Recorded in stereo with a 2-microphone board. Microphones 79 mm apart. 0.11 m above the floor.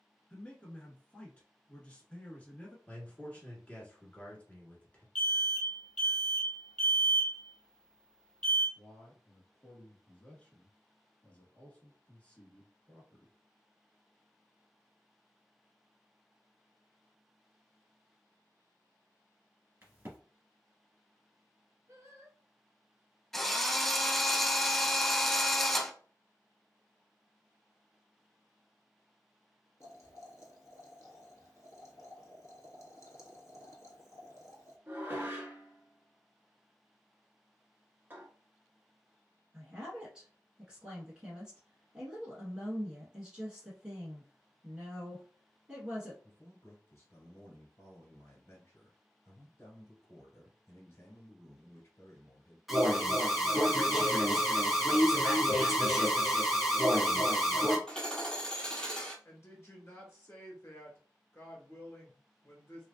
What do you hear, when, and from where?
0.3 s a man speaking: 20° left (ahead or behind), 1.2 m
2.9 s a man speaking: 20° left (ahead or behind), 1.4 m
5.2 s an alarm: 10° left (ahead or behind), 1.4 m
8.8 s a man speaking: 20° left (ahead or behind), 1.3 m
19.8 s a crack: 35° right (ahead or behind), 1.7 m
21.9 s singing: 40° right (ahead or behind), 1.6 m
23.3 s a drill: 5° left (ahead or behind), 1.0 m
29.8 s boiling: 45° left (ahead or behind), 0.8 m
34.9 s dishes clattering: 30° right (ahead or behind), 0.9 m
39.5 s a woman speaking: 15° right (ahead or behind), 1.1 m
46.2 s a man speaking: 40° left (ahead or behind), 1.6 m
52.7 s an alarm: 5° right (ahead or behind), 1.0 m
57.9 s hammering: 10° left (ahead or behind), 1.0 m
59.2 s a woman speaking: 40° left (ahead or behind), 1.5 m